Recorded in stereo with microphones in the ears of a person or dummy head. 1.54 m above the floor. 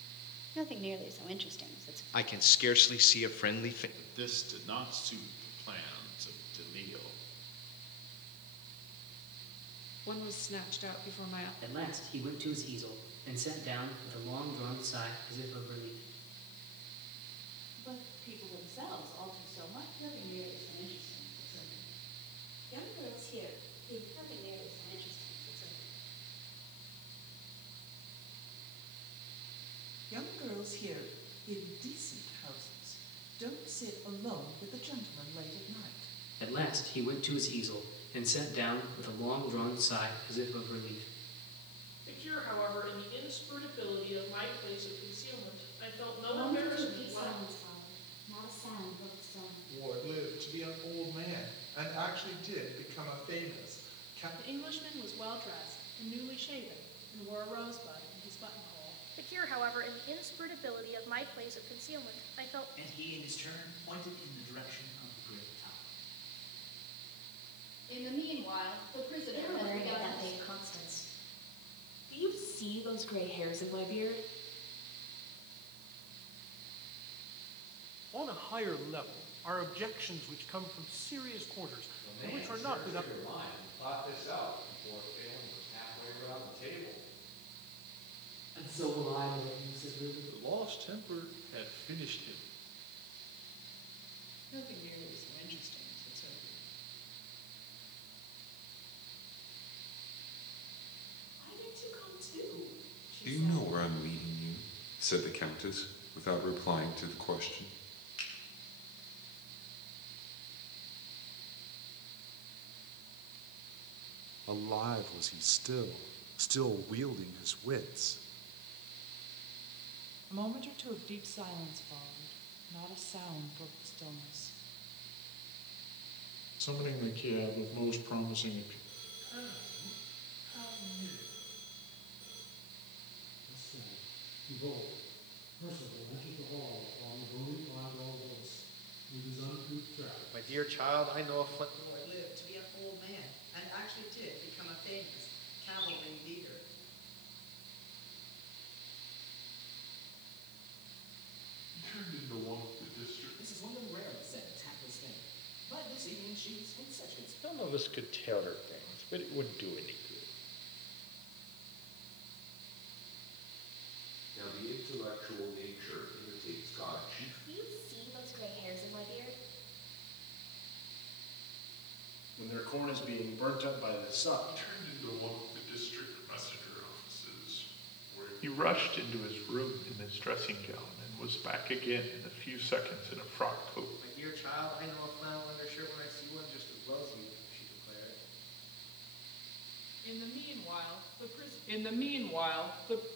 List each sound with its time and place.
0.6 s a woman speaking: centre (ahead or behind), 0.9 m
2.1 s a man speaking: 45° left (ahead or behind), 0.8 m
4.0 s a man speaking: 65° right (ahead or behind), 2.0 m
10.1 s a woman speaking: 45° left (ahead or behind), 1.2 m
11.6 s a man speaking: 65° right (ahead or behind), 3.5 m
17.8 s a woman speaking: 5° right (ahead or behind), 5.5 m
20.0 s a woman speaking: 60° left (ahead or behind), 4 m
22.7 s a woman speaking: 30° left (ahead or behind), 8 m
24.1 s a woman speaking: 10° right (ahead or behind), 7 m
30.1 s a woman speaking: 20° right (ahead or behind), 2 m
36.4 s a man speaking: 80° left, 2 m
42.1 s a woman speaking: 55° left (ahead or behind), 5.5 m
46.3 s a woman speaking: 50° left (ahead or behind), 7 m
49.7 s a woman speaking: 25° right (ahead or behind), 4 m
54.4 s a woman speaking: 25° right (ahead or behind), 2.5 m
59.2 s a woman speaking: 50° right (ahead or behind), 0.9 m
62.8 s a man speaking: 55° left (ahead or behind), 4.5 m
67.9 s a woman speaking: 25° left (ahead or behind), 7 m
69.3 s a woman speaking: 30° left (ahead or behind), 7.5 m
72.1 s a woman speaking: 80° left, 1.6 m
78.1 s a man speaking: 10° right (ahead or behind), 1.0 m
82.0 s a man speaking: 45° left (ahead or behind), 5.5 m
88.5 s a woman speaking: 5° right (ahead or behind), 4.5 m
90.3 s a man speaking: 65° right (ahead or behind), 1.3 m
94.5 s a woman speaking: 50° left (ahead or behind), 3 m
101.4 s a woman speaking: 85° left, 8 m
103.2 s a man speaking: 55° left (ahead or behind), 1.2 m
108.2 s a finger snap: 35° left (ahead or behind), 2.5 m
114.5 s a man speaking: 80° right, 0.6 m
120.3 s a woman speaking: 30° right (ahead or behind), 1.3 m
126.6 s a man speaking: 80° left, 1.6 m
128.9 s a man speaking: 20° right (ahead or behind), 2.5 m
133.5 s a man speaking: 85° left, 6.5 m
140.3 s a man speaking: 40° right (ahead or behind), 1.3 m
141.8 s a woman speaking: 85° left, 5.5 m
145.7 s a bird: 50° left (ahead or behind), 2.5 m
151.7 s a man speaking: 20° left (ahead or behind), 3 m
153.4 s a man speaking: 25° left (ahead or behind), 4.5 m
157.4 s a man speaking: 35° left (ahead or behind), 0.9 m
164.3 s a man speaking: 20° left (ahead or behind), 4.5 m
167.5 s a woman speaking: 45° right (ahead or behind), 3.5 m
172.4 s a man speaking: 55° left (ahead or behind), 3 m
174.5 s a man speaking: 80° left, 7 m
178.4 s a man speaking: 10° left (ahead or behind), 2.0 m
184.0 s a man speaking: 80° left, 3.5 m
190.0 s a woman speaking: 60° left (ahead or behind), 1.6 m
191.7 s a woman speaking: 10° left (ahead or behind), 2.5 m